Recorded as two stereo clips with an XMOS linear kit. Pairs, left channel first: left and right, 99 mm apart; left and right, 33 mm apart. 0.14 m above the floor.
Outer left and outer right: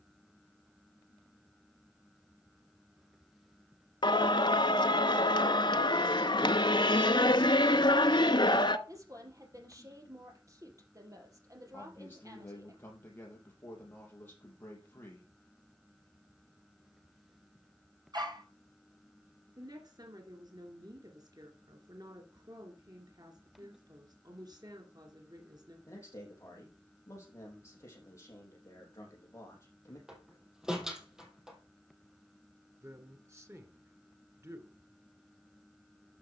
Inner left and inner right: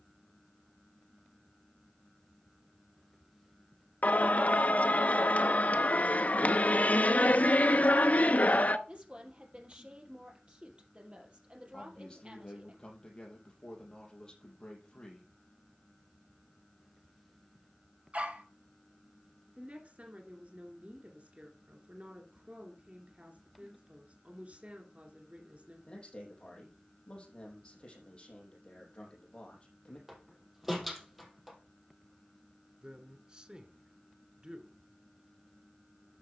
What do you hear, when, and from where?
4.0 s singing: 55° left (ahead or behind), 0.7 m
8.9 s a woman speaking: 40° right (ahead or behind), 3.5 m
11.7 s a man speaking: 25° left (ahead or behind), 4.5 m
18.1 s a dog barking: 50° right (ahead or behind), 1.7 m
19.5 s a woman speaking: 45° right (ahead or behind), 2.5 m
25.9 s a man speaking: 30° left (ahead or behind), 5 m
30.1 s a door slam: 5° right (ahead or behind), 3 m
32.8 s a man speaking: 30° right (ahead or behind), 1.8 m